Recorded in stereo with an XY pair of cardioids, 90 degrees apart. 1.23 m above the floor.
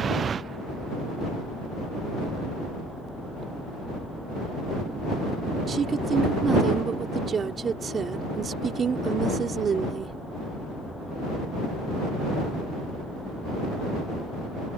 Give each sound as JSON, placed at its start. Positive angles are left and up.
{"t": 5.7, "sound": "a woman speaking", "azimuth_deg": -50}